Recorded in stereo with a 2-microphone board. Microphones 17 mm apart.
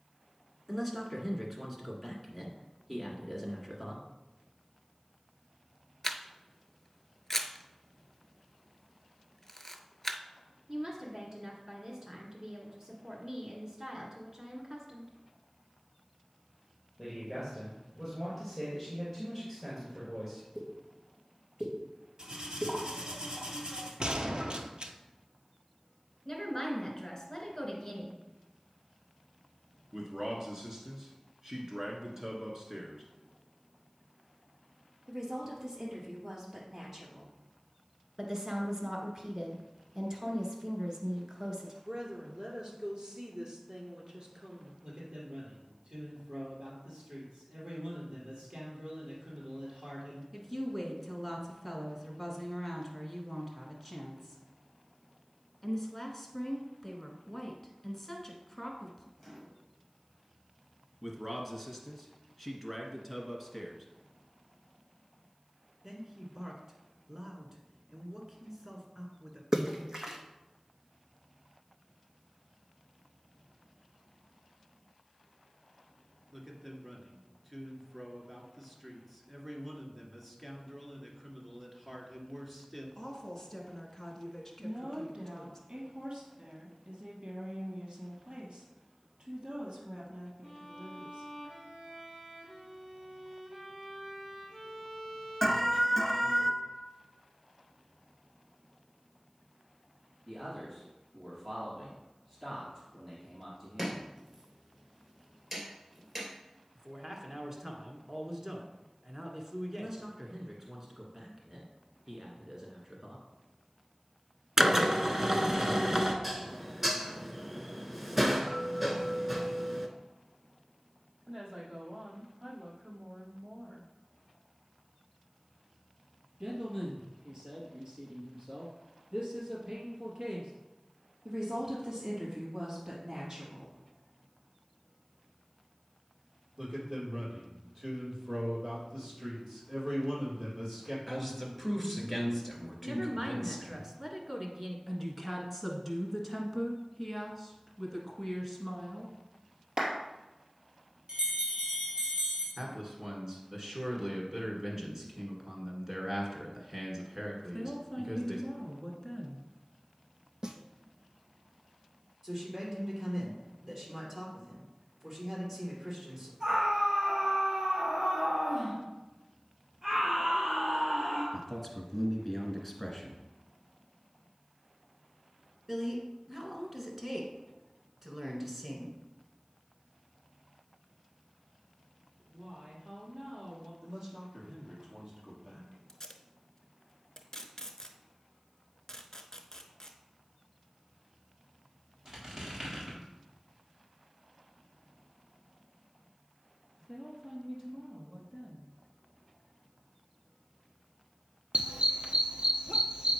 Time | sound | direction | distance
0.7 | a man speaking | 10° right (ahead or behind) | 1.7 m
6.0 | a camera shutter | 15° left (ahead or behind) | 0.5 m
10.7 | a woman speaking | 30° right (ahead or behind) | 1.4 m
17.0 | a man speaking | 15° right (ahead or behind) | 2.5 m
20.6 | a pop | 50° right (ahead or behind) | 3 m
22.2 | cutlery clinking | 50° right (ahead or behind) | 1.6 m
24.0 | a gunshot | 60° right (ahead or behind) | 0.7 m
26.2 | a woman speaking | 25° left (ahead or behind) | 1.7 m
29.9 | a man speaking | 30° right (ahead or behind) | 1.2 m
35.1 | a woman speaking | 30° right (ahead or behind) | 3 m
38.2 | a woman speaking | 35° right (ahead or behind) | 1.5 m
41.9 | a woman speaking | 50° right (ahead or behind) | 2.0 m
44.8 | a man speaking | 50° right (ahead or behind) | 2.5 m
50.3 | a woman speaking | 10° right (ahead or behind) | 1.4 m
55.6 | a woman speaking | 10° left (ahead or behind) | 1.1 m
59.2 | a microwave | 5° right (ahead or behind) | 2.5 m
61.0 | a man speaking | 10° right (ahead or behind) | 1.3 m
65.8 | a man speaking | 25° right (ahead or behind) | 1.3 m
69.5 | a splash | 30° right (ahead or behind) | 1.2 m
76.3 | a man speaking | 5° right (ahead or behind) | 1.5 m
83.0 | a woman speaking | 10° left (ahead or behind) | 1.1 m
84.6 | a woman speaking | 60° right (ahead or behind) | 2.5 m
90.4 | a violin | 45° right (ahead or behind) | 3 m
95.4 | an alarm | 10° left (ahead or behind) | 0.9 m
100.3 | a man speaking | 30° right (ahead or behind) | 3 m
103.8 | chopping | 20° right (ahead or behind) | 3 m
106.8 | a man speaking | 25° right (ahead or behind) | 1.2 m
109.7 | a man speaking | 25° right (ahead or behind) | 1.2 m
114.6 | a drill | 25° right (ahead or behind) | 0.8 m
116.2 | dishes clattering | 10° right (ahead or behind) | 0.8 m
121.3 | a woman speaking | 35° right (ahead or behind) | 3.5 m
126.4 | a man speaking | 45° right (ahead or behind) | 2 m
131.2 | a woman speaking | 35° right (ahead or behind) | 3 m
136.6 | a man speaking | 30° right (ahead or behind) | 3.5 m
141.1 | a man speaking | 5° right (ahead or behind) | 2 m
142.8 | a woman speaking | 25° right (ahead or behind) | 1.2 m
144.9 | a woman speaking | 5° right (ahead or behind) | 1.4 m
149.8 | a clap | 40° right (ahead or behind) | 2.5 m
151.1 | a bell | 50° right (ahead or behind) | 3 m
152.6 | a man speaking | 25° right (ahead or behind) | 1.5 m
157.4 | a woman speaking | 20° left (ahead or behind) | 1.1 m
160.4 | a snare drum | 40° right (ahead or behind) | 1.0 m
162.2 | a man speaking | 25° right (ahead or behind) | 3 m
166.4 | a scream | 10° right (ahead or behind) | 2.5 m
171.3 | a man speaking | 5° left (ahead or behind) | 1.2 m
175.7 | a woman speaking | 15° right (ahead or behind) | 1.3 m
182.2 | a woman speaking | 50° right (ahead or behind) | 2.5 m
183.8 | a man speaking | 40° right (ahead or behind) | 3 m
185.9 | tape being pulled | 30° left (ahead or behind) | 0.8 m
192.1 | a squeak | 35° right (ahead or behind) | 3.5 m
196.8 | a woman speaking | 55° right (ahead or behind) | 3 m
201.5 | a dog barking | 75° right (ahead or behind) | 0.7 m